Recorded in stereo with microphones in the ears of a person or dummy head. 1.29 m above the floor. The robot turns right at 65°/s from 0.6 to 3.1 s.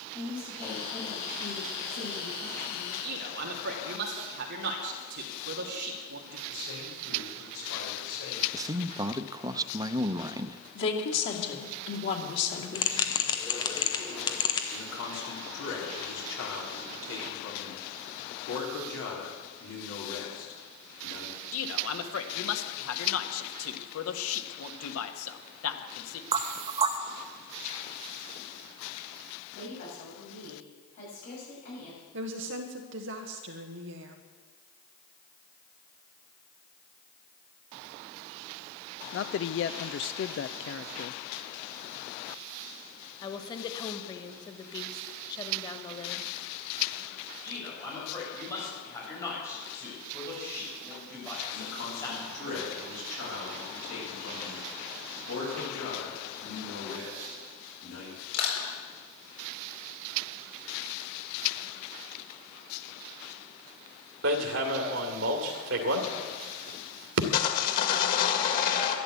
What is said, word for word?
You know, I'm afraid you must have your knives too. Will those sheep won't do the same food to inspire the same. The same thought had crossed my own mind. They consented, and one was sent with them. In a constant dread of his child taken from him, Lord Rajada knew no rest. None. You know, I'm afraid you must have your knives too, for those sheep won't do by itself. That I can see. Lady Russell, indeed, had scarcely any of... There was a sense of disaster in the air. Not that he yet understood that character. I will send it home for you, said the beast, shutting down the lid. Gino, I'm afraid you must have your knives too, for those sheep won't do by in the constant dread of his child will be taken from him. Lord Rajada knew no rest. Night. Ledge hammer on mulch, take one.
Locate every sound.
0.1 s a woman speaking: 10° right, 8 m; by 3.0 s 150° left, 8 m
3.0 s a man speaking: 55° right (ahead or behind), 2.5 m; by 6.4 s 60° right (ahead or behind), 2.5 m
6.5 s a man speaking: 75° left (ahead or behind), 5 m
8.5 s a man speaking: 20° right (ahead or behind), 0.7 m
10.8 s a woman speaking: 70° left (ahead or behind), 2.5 m
12.8 s a bell: 20° left (ahead or behind), 1.2 m
14.7 s a man speaking: 65° left (ahead or behind), 4 m
21.5 s a man speaking: 80° left, 1.5 m
26.3 s knocking: 25° right (ahead or behind), 1.0 m
29.5 s a woman speaking: 45° left (ahead or behind), 7.5 m
32.1 s a woman speaking: 60° right (ahead or behind), 1.4 m
39.1 s a man speaking: 60° left (ahead or behind), 0.5 m
43.2 s a woman speaking: 25° left (ahead or behind), 1.4 m
47.4 s a man speaking: 15° left (ahead or behind), 6 m
51.5 s a man speaking: 80° left, 7.5 m
58.3 s crushing: 85° left, 4.5 m
64.2 s hammering: 70° right (ahead or behind), 2 m
67.3 s sawing: 50° left (ahead or behind), 2.0 m